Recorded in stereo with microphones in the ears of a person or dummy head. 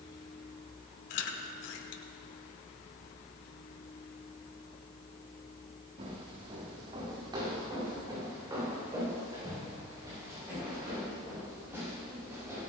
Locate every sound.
1.1 s chewing: 70° left (ahead or behind), 2 m
6.0 s footsteps: 30° right (ahead or behind), 4.5 m; by 12.7 s 15° right (ahead or behind), 14 m